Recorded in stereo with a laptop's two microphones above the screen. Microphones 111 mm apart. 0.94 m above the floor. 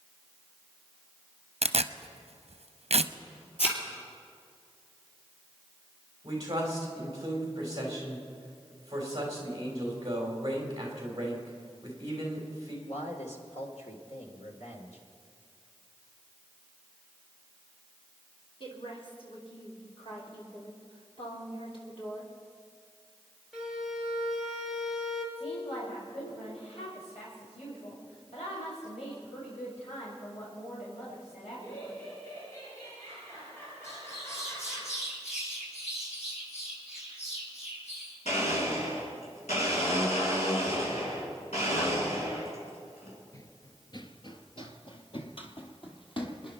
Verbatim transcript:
We trust in plumed procession, for such the angels go, rank after rank, with even feet. Why this paltry thing, revenge? It rests with you, cried Ethan, following her to the door. Seemed like I couldn't run half as fast as usual, but I must have made pretty good time for what Mord and Mother said afterward.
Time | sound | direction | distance
1.6 | tearing paper | 70° right (ahead or behind) | 0.7 m
3.6 | a thud | 65° left (ahead or behind) | 3.5 m
6.2 | a man speaking | 35° right (ahead or behind) | 3.5 m
12.9 | a man speaking | 80° left | 2.5 m
18.6 | a woman speaking | 55° left (ahead or behind) | 3.5 m
23.5 | a violin | 5° right (ahead or behind) | 1.7 m
25.4 | a woman speaking | 75° left (ahead or behind) | 5 m
31.5 | laughter | 25° left (ahead or behind) | 4 m
33.8 | a bird | 80° left | 6.5 m
38.2 | a blender | 80° left | 5.5 m
43.3 | running footsteps | 30° left (ahead or behind) | 1.1 m